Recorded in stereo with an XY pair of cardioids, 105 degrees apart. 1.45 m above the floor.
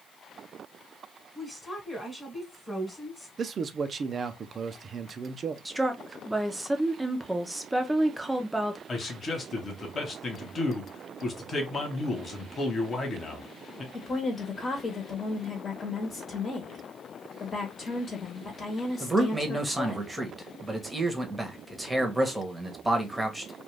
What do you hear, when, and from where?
1.4 s a woman speaking: 20° left, 1.4 m
3.4 s a man speaking: 45° right, 0.6 m
5.7 s a woman speaking: 10° right, 0.7 m
8.9 s a man speaking: 35° left, 1.3 m
13.9 s a woman speaking: 45° left, 1.1 m
19.0 s a man speaking: 10° right, 1.0 m